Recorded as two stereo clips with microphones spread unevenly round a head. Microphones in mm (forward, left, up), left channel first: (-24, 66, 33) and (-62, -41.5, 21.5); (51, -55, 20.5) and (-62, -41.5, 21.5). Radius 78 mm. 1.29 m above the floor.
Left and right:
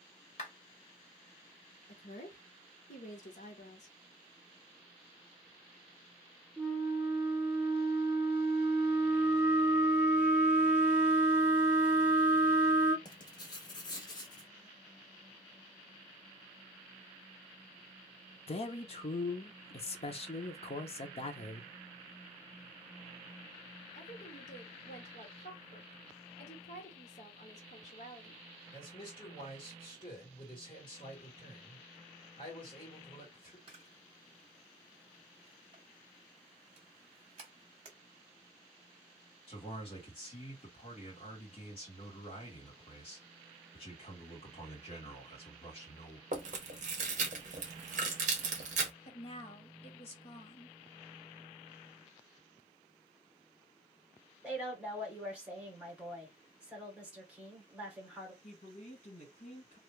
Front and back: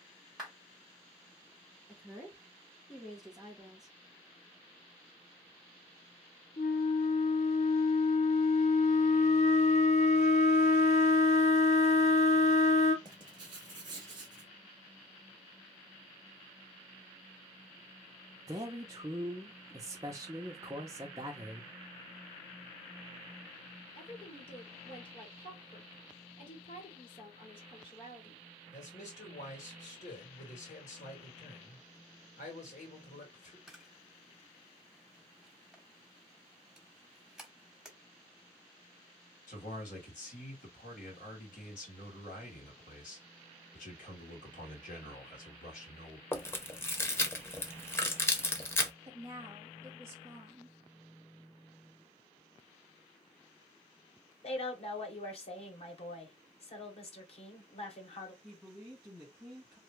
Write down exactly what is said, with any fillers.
Occurred? He raised his eyebrows. Very true, especially, of course, at that age. Everything he did went like clockwork, and he prided himself on his punctuality. As Mister Weiss stood with his head slightly turned, I was able to look through. So far as I could see, the party had already gained some notoriety in the place, which had come to look upon the general as a Russian noble. But now it was gone. They don't know what you are saying, my boy, settled Mister King, laughing heartily. He believed in the clean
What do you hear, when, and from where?
0.4 s a clap: 85° left, 1.3 m
1.9 s a woman speaking: 85° left, 1.0 m
6.6 s a flute: 25° right, 0.7 m
13.1 s writing: 115° left, 0.9 m
18.5 s a man speaking: 105° left, 0.7 m
23.9 s a woman speaking: 40° left, 1.2 m
28.7 s a man speaking: 15° left, 1.6 m
33.7 s a camera shutter: 100° right, 1.0 m
39.5 s a man speaking: 20° left, 1.6 m
46.3 s chewing: 75° right, 0.8 m
49.0 s a woman speaking: 100° left, 1.0 m
54.4 s a woman speaking: 30° right, 1.3 m
58.4 s a woman speaking: 85° left, 1.6 m